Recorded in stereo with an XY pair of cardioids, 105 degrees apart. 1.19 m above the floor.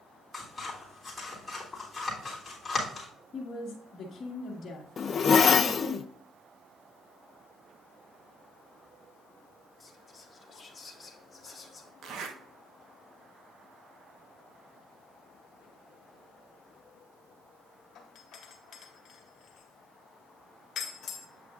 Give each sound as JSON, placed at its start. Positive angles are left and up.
{"t": 0.3, "sound": "scissors", "azimuth_deg": 20, "distance_m": 3.5}
{"t": 3.3, "sound": "a woman speaking", "azimuth_deg": 40, "distance_m": 1.7}
{"t": 5.0, "sound": "a zipper", "azimuth_deg": 40, "distance_m": 0.5}
{"t": 9.8, "sound": "whispering", "azimuth_deg": 30, "distance_m": 1.8}
{"t": 12.0, "sound": "a zipper", "azimuth_deg": -65, "distance_m": 1.2}
{"t": 17.9, "sound": "a doorbell", "azimuth_deg": 60, "distance_m": 1.6}